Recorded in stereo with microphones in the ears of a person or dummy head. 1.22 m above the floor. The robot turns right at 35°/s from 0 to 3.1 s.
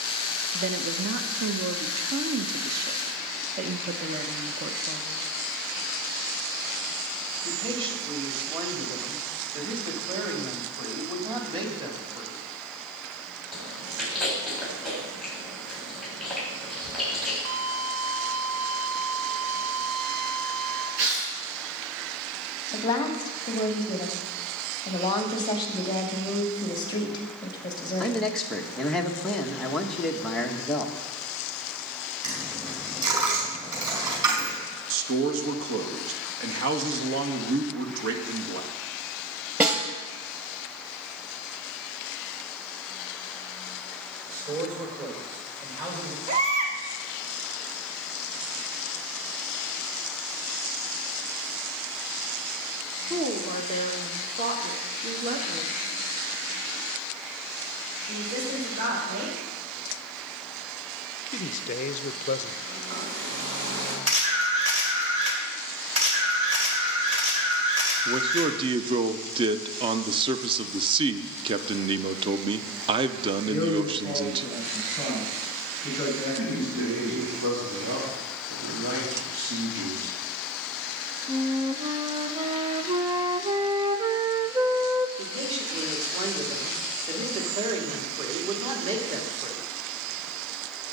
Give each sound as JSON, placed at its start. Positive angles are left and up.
{"t": 0.5, "sound": "a woman speaking", "azimuth_deg": -135, "distance_m": 0.9}
{"t": 7.4, "sound": "a man speaking", "side_deg": -25, "distance_m": 3.0}
{"t": 13.5, "sound": "chewing", "side_deg": 0, "distance_m": 5.5}
{"t": 17.4, "sound": "a violin", "side_deg": -80, "distance_m": 2.5}
{"t": 21.0, "sound": "tearing paper", "side_deg": -25, "distance_m": 8.0}
{"t": 22.7, "sound": "a woman speaking", "side_deg": 20, "distance_m": 2.0}
{"t": 28.0, "sound": "a man speaking", "side_deg": 0, "distance_m": 1.2}
{"t": 32.2, "sound": "a dropped coin", "side_deg": -20, "distance_m": 4.5}
{"t": 34.9, "sound": "a man speaking", "side_deg": -75, "distance_m": 1.7}
{"t": 39.6, "sound": "a snare drum", "side_deg": -10, "distance_m": 3.0}
{"t": 44.3, "sound": "a man speaking", "side_deg": -40, "distance_m": 5.0}
{"t": 46.3, "sound": "a baby crying", "side_deg": -40, "distance_m": 2.0}
{"t": 53.1, "sound": "a woman speaking", "side_deg": -40, "distance_m": 1.4}
{"t": 58.1, "sound": "a woman speaking", "side_deg": -45, "distance_m": 5.5}
{"t": 61.3, "sound": "a man speaking", "side_deg": 40, "distance_m": 0.6}
{"t": 62.7, "sound": "a hair dryer", "side_deg": -55, "distance_m": 5.5}
{"t": 64.1, "sound": "a camera shutter", "side_deg": -40, "distance_m": 3.0}
{"t": 68.0, "sound": "a man speaking", "side_deg": -25, "distance_m": 0.6}
{"t": 73.5, "sound": "a man speaking", "side_deg": 20, "distance_m": 5.5}
{"t": 76.4, "sound": "a man speaking", "side_deg": -75, "distance_m": 3.5}
{"t": 81.3, "sound": "a flute", "side_deg": -25, "distance_m": 0.6}
{"t": 85.2, "sound": "a man speaking", "side_deg": -35, "distance_m": 3.0}